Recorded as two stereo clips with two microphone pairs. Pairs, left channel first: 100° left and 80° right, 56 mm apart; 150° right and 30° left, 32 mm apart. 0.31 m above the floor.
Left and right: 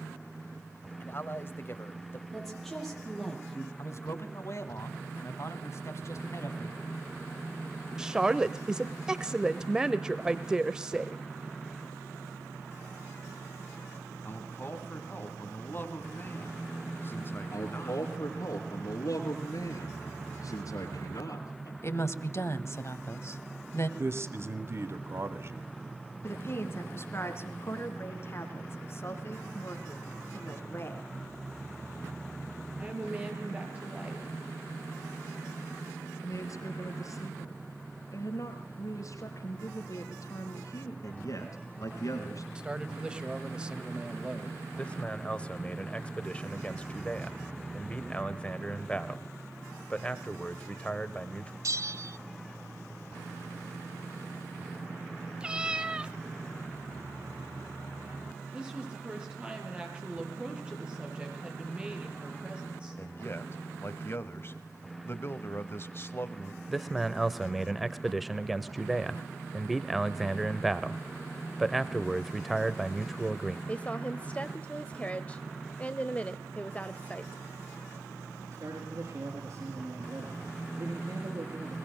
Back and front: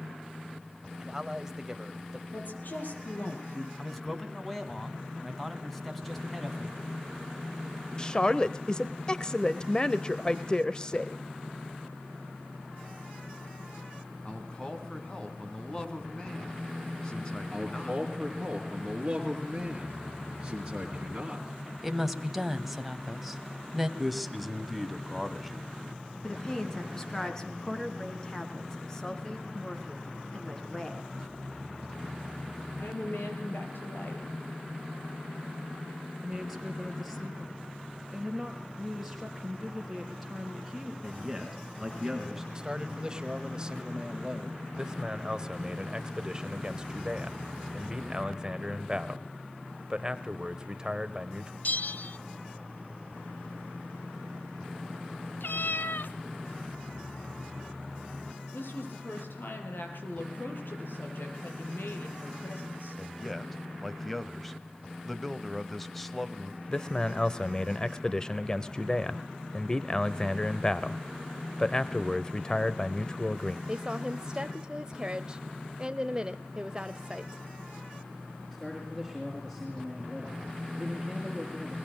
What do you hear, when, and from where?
1.0 s a man speaking: 100° left, 1.7 m
2.3 s a woman speaking: 175° right, 7.5 m
3.8 s a man speaking: 130° left, 3 m
8.0 s a woman speaking: 135° right, 1.0 m
14.2 s a man speaking: 150° left, 3.5 m
17.5 s a man speaking: 110° left, 5 m
21.8 s a woman speaking: 115° left, 1.8 m
24.0 s a man speaking: 55° right, 1.6 m
26.2 s a woman speaking: 140° left, 3 m
32.8 s a woman speaking: 145° right, 7 m
36.2 s a woman speaking: 120° left, 5.5 m
41.0 s a man speaking: 115° left, 4.5 m
42.5 s a man speaking: 20° right, 1.9 m
44.8 s a man speaking: 55° left, 1.6 m
51.6 s a bell: 110° right, 0.5 m
55.4 s a cat meowing: 155° right, 0.9 m
58.5 s a woman speaking: 155° right, 7 m
63.0 s a man speaking: 130° left, 1.4 m
66.7 s a man speaking: 160° right, 0.9 m
73.7 s a woman speaking: 60° left, 1.0 m
78.5 s a man speaking: 65° right, 5 m